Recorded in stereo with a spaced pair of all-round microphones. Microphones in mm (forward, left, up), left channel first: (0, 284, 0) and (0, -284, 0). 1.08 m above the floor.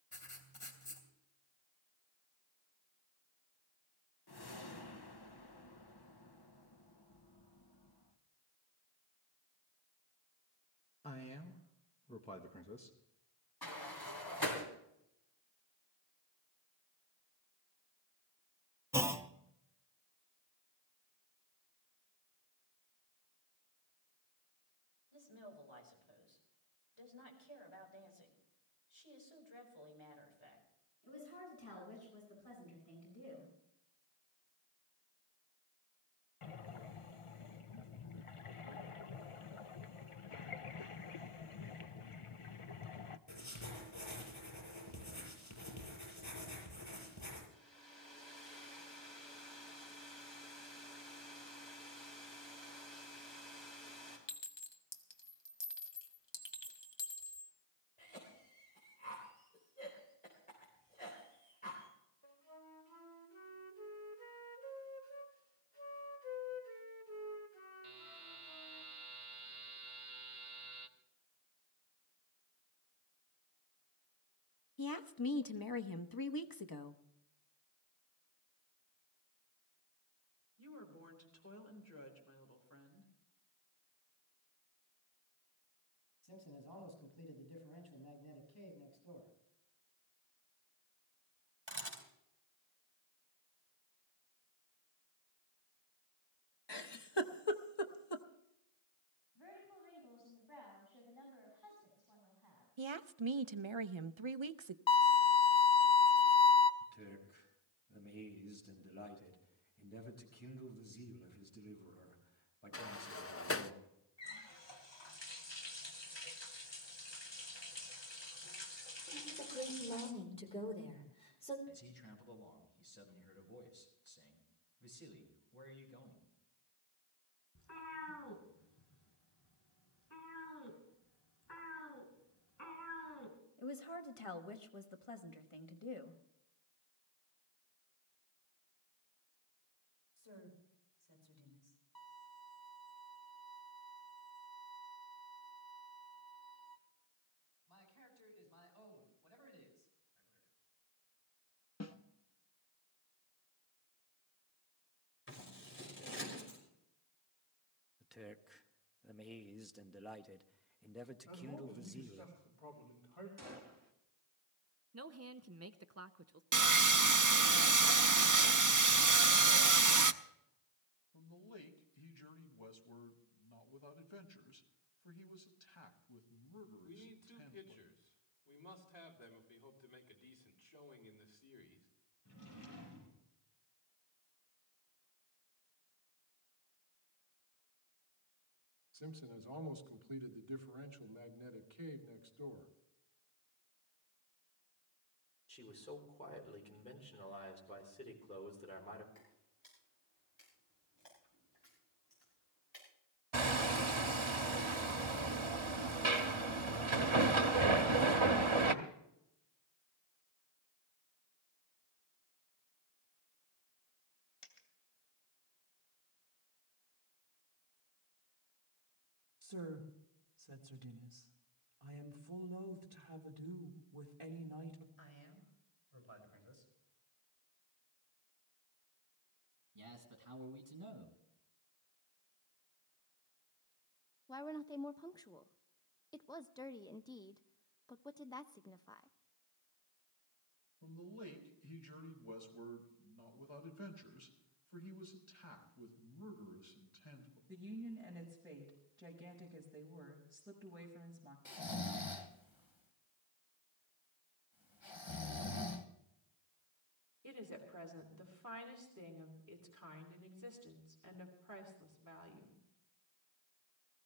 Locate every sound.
0.1 s writing: 65° left (ahead or behind), 2.5 m
4.3 s a whoosh: 45° left (ahead or behind), 1.0 m
11.0 s a man speaking: 10° left (ahead or behind), 1.5 m
13.6 s a sliding door: 45° left (ahead or behind), 3 m
18.9 s a clunk: 5° right (ahead or behind), 0.7 m
25.1 s a woman speaking: 60° left (ahead or behind), 5 m
31.0 s a woman speaking: 90° left, 9.5 m
36.4 s breathing: 70° left (ahead or behind), 0.7 m
43.3 s writing: 65° left (ahead or behind), 6.5 m
47.5 s a hair dryer: centre (ahead or behind), 6 m
54.3 s a clink: 50° left (ahead or behind), 1.3 m
58.0 s a cough: 15° left (ahead or behind), 4 m
62.2 s a flute: 40° right (ahead or behind), 3 m
67.8 s a buzzer: 70° right (ahead or behind), 1.2 m
74.8 s a woman speaking: 40° left (ahead or behind), 0.9 m
80.6 s a woman speaking: 30° left (ahead or behind), 4 m
86.2 s a man speaking: 50° left (ahead or behind), 6.5 m
91.7 s a camera shutter: 55° right (ahead or behind), 3 m
96.7 s a giggle: 50° left (ahead or behind), 1.0 m
99.3 s a woman speaking: 55° left (ahead or behind), 6.5 m
102.8 s a woman speaking: 60° right (ahead or behind), 0.7 m
104.9 s a violin: 60° left (ahead or behind), 0.7 m
106.8 s a man speaking: 20° left (ahead or behind), 5 m
112.7 s a sliding door: 25° left (ahead or behind), 0.6 m
114.2 s a running tap: 50° left (ahead or behind), 1.7 m
119.1 s a woman speaking: 10° left (ahead or behind), 4 m
121.7 s a man speaking: 20° left (ahead or behind), 5.5 m
127.5 s a cat meowing: 50° left (ahead or behind), 4.5 m
133.6 s a woman speaking: 70° left (ahead or behind), 1.3 m
140.2 s a woman speaking: 50° left (ahead or behind), 5 m
141.9 s a violin: 40° right (ahead or behind), 1.5 m
147.7 s a man speaking: 65° left (ahead or behind), 6 m
151.8 s a snare drum: 30° left (ahead or behind), 0.8 m
155.3 s scissors: 20° left (ahead or behind), 5.5 m
158.0 s a man speaking: centre (ahead or behind), 1.0 m
161.3 s a man speaking: 75° left (ahead or behind), 3 m
163.4 s a gunshot: 30° right (ahead or behind), 1.7 m
164.9 s a woman speaking: 30° right (ahead or behind), 0.6 m
166.5 s sawing: 35° right (ahead or behind), 0.5 m
171.1 s a man speaking: 55° left (ahead or behind), 1.6 m
176.8 s a man speaking: 55° left (ahead or behind), 3 m
182.2 s a drawer: 50° left (ahead or behind), 5.5 m
188.9 s a man speaking: 60° right (ahead or behind), 1.8 m
195.5 s a man speaking: 10° left (ahead or behind), 4 m
199.2 s footsteps: 60° left (ahead or behind), 7.5 m; by 202.9 s 40° left (ahead or behind), 6 m
203.3 s hammering: 65° right (ahead or behind), 1.1 m
214.4 s a dropped coin: 65° left (ahead or behind), 2.5 m
219.4 s a woman speaking: 65° right (ahead or behind), 1.6 m
225.0 s a man speaking: 65° left (ahead or behind), 5.5 m
229.8 s a man speaking: 70° right (ahead or behind), 1.9 m
234.3 s a woman speaking: 10° left (ahead or behind), 0.6 m
240.8 s a man speaking: 65° left (ahead or behind), 3.5 m
247.5 s a woman speaking: 5° right (ahead or behind), 5 m
251.4 s snoring: 55° left (ahead or behind), 1.4 m
257.2 s a woman speaking: 35° right (ahead or behind), 3 m